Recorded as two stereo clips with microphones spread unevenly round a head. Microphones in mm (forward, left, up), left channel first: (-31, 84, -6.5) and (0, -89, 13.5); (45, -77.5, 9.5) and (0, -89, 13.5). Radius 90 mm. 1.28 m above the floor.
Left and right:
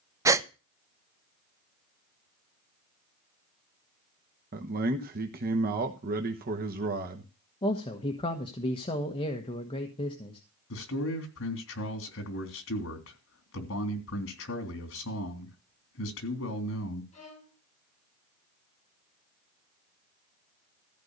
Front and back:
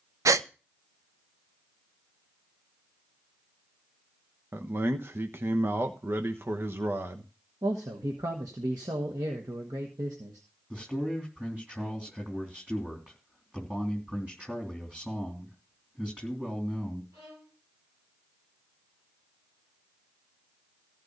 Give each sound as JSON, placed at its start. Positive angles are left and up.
{"t": 0.2, "sound": "a gasp", "azimuth_deg": -155, "distance_m": 0.7}
{"t": 4.5, "sound": "a man speaking", "azimuth_deg": -125, "distance_m": 1.2}
{"t": 7.6, "sound": "a man speaking", "azimuth_deg": 160, "distance_m": 1.3}
{"t": 10.7, "sound": "a man speaking", "azimuth_deg": 115, "distance_m": 3.0}
{"t": 17.1, "sound": "a violin", "azimuth_deg": 155, "distance_m": 6.0}